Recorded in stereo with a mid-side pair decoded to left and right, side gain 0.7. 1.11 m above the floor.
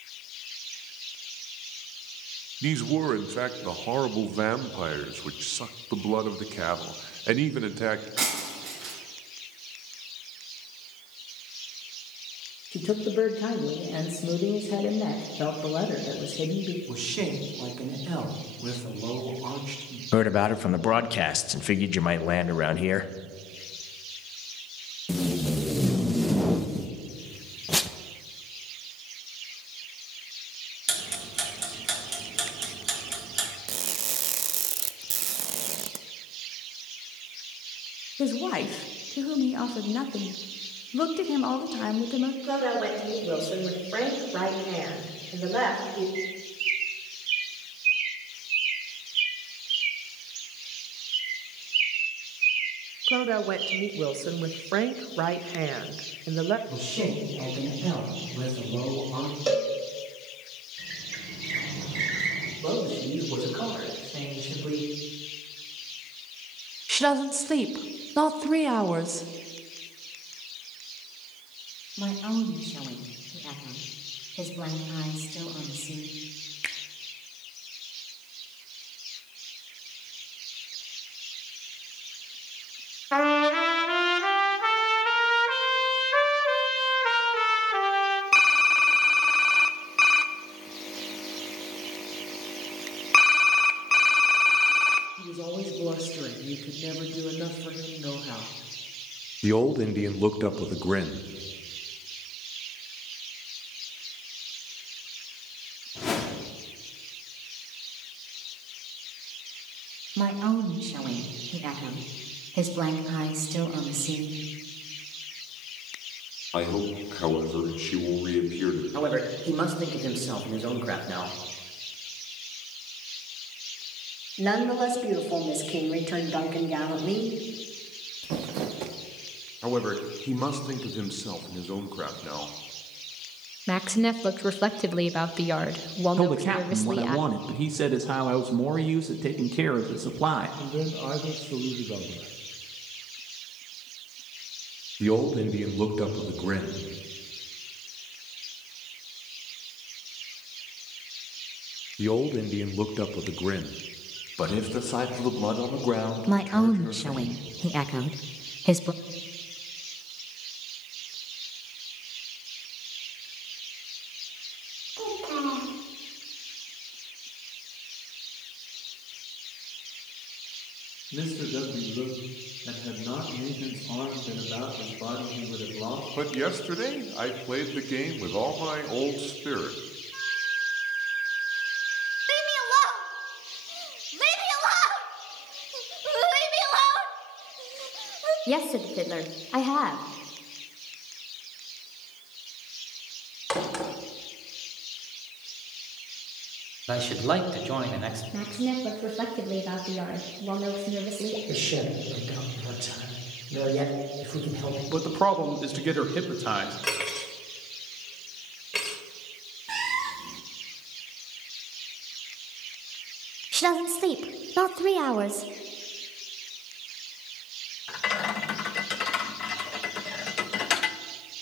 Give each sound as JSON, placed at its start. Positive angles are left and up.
{"t": 2.6, "sound": "a man speaking", "azimuth_deg": -60, "distance_m": 0.6}
{"t": 8.2, "sound": "breaking glass", "azimuth_deg": -50, "distance_m": 6.0}
{"t": 12.7, "sound": "a man speaking", "azimuth_deg": 45, "distance_m": 1.2}
{"t": 16.9, "sound": "a man speaking", "azimuth_deg": -50, "distance_m": 2.0}
{"t": 20.1, "sound": "a man speaking", "azimuth_deg": 50, "distance_m": 0.5}
{"t": 25.1, "sound": "tape being pulled", "azimuth_deg": 5, "distance_m": 0.7}
{"t": 30.9, "sound": "ticking", "azimuth_deg": -35, "distance_m": 3.5}
{"t": 33.7, "sound": "crushing", "azimuth_deg": -50, "distance_m": 0.6}
{"t": 38.2, "sound": "a woman speaking", "azimuth_deg": 45, "distance_m": 1.0}
{"t": 42.4, "sound": "a woman speaking", "azimuth_deg": -35, "distance_m": 5.0}
{"t": 46.1, "sound": "a bird", "azimuth_deg": -65, "distance_m": 1.4}
{"t": 53.1, "sound": "a woman speaking", "azimuth_deg": -60, "distance_m": 0.7}
{"t": 56.7, "sound": "a man speaking", "azimuth_deg": -55, "distance_m": 4.5}
{"t": 59.5, "sound": "a cowbell", "azimuth_deg": -15, "distance_m": 3.5}
{"t": 60.8, "sound": "a squeak", "azimuth_deg": -65, "distance_m": 3.0}
{"t": 62.6, "sound": "a man speaking", "azimuth_deg": -55, "distance_m": 6.0}
{"t": 66.9, "sound": "a woman speaking", "azimuth_deg": -10, "distance_m": 0.8}
{"t": 72.0, "sound": "a woman speaking", "azimuth_deg": 5, "distance_m": 2.5}
{"t": 76.6, "sound": "a finger snap", "azimuth_deg": -10, "distance_m": 1.0}
{"t": 83.1, "sound": "a trumpet", "azimuth_deg": 5, "distance_m": 1.3}
{"t": 88.3, "sound": "typing on a keyboard", "azimuth_deg": 10, "distance_m": 0.9}
{"t": 95.2, "sound": "a woman speaking", "azimuth_deg": 15, "distance_m": 1.4}
{"t": 99.4, "sound": "a man speaking", "azimuth_deg": 5, "distance_m": 0.9}
{"t": 106.0, "sound": "a whoosh", "azimuth_deg": 30, "distance_m": 1.2}
{"t": 110.2, "sound": "a woman speaking", "azimuth_deg": -60, "distance_m": 1.6}
{"t": 116.5, "sound": "a man speaking", "azimuth_deg": 55, "distance_m": 1.8}
{"t": 118.9, "sound": "a man speaking", "azimuth_deg": -35, "distance_m": 2.0}
{"t": 124.4, "sound": "a woman speaking", "azimuth_deg": -30, "distance_m": 2.0}
{"t": 128.2, "sound": "crumpling", "azimuth_deg": -60, "distance_m": 1.0}
{"t": 129.6, "sound": "a man speaking", "azimuth_deg": 5, "distance_m": 1.3}
{"t": 133.7, "sound": "a woman speaking", "azimuth_deg": 0, "distance_m": 0.7}
{"t": 136.2, "sound": "a man speaking", "azimuth_deg": -35, "distance_m": 0.7}
{"t": 140.6, "sound": "a man speaking", "azimuth_deg": -30, "distance_m": 1.1}
{"t": 145.0, "sound": "a man speaking", "azimuth_deg": -20, "distance_m": 1.8}
{"t": 152.0, "sound": "a man speaking", "azimuth_deg": 20, "distance_m": 0.6}
{"t": 154.4, "sound": "a man speaking", "azimuth_deg": 40, "distance_m": 1.5}
{"t": 156.3, "sound": "a woman speaking", "azimuth_deg": 0, "distance_m": 0.6}
{"t": 165.0, "sound": "a child speaking", "azimuth_deg": -65, "distance_m": 4.0}
{"t": 171.1, "sound": "a man speaking", "azimuth_deg": 45, "distance_m": 1.6}
{"t": 176.2, "sound": "a man speaking", "azimuth_deg": -15, "distance_m": 1.2}
{"t": 180.1, "sound": "a flute", "azimuth_deg": -10, "distance_m": 4.5}
{"t": 182.3, "sound": "a shout", "azimuth_deg": -65, "distance_m": 0.9}
{"t": 188.5, "sound": "a woman speaking", "azimuth_deg": 25, "distance_m": 1.1}
{"t": 193.5, "sound": "a crack", "azimuth_deg": 0, "distance_m": 2.5}
{"t": 196.9, "sound": "a man speaking", "azimuth_deg": -35, "distance_m": 1.9}
{"t": 198.3, "sound": "a woman speaking", "azimuth_deg": -30, "distance_m": 1.4}
{"t": 201.5, "sound": "a man speaking", "azimuth_deg": -70, "distance_m": 4.0}
{"t": 204.9, "sound": "a man speaking", "azimuth_deg": -25, "distance_m": 1.4}
{"t": 206.8, "sound": "cutlery clinking", "azimuth_deg": 0, "distance_m": 2.5}
{"t": 209.7, "sound": "a cat meowing", "azimuth_deg": -35, "distance_m": 1.1}
{"t": 213.5, "sound": "a woman speaking", "azimuth_deg": -30, "distance_m": 0.7}
{"t": 217.9, "sound": "a rattle", "azimuth_deg": 40, "distance_m": 0.7}